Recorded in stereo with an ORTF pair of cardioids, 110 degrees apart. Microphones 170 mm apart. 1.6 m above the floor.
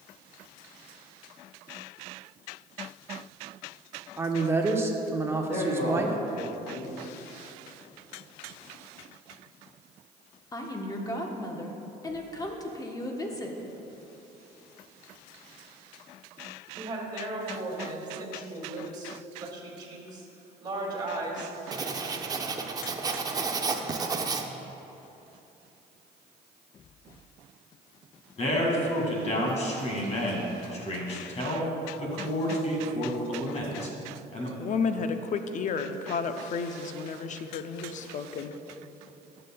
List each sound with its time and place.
4.2 s a woman speaking: 15° right, 1.0 m
5.5 s a man speaking: 60° left, 1.8 m
10.5 s a woman speaking: 20° left, 1.0 m
16.7 s a woman speaking: 25° right, 2.5 m
21.7 s writing: 20° right, 0.6 m
28.4 s a man speaking: 40° left, 2 m
34.6 s a woman speaking: 50° left, 0.5 m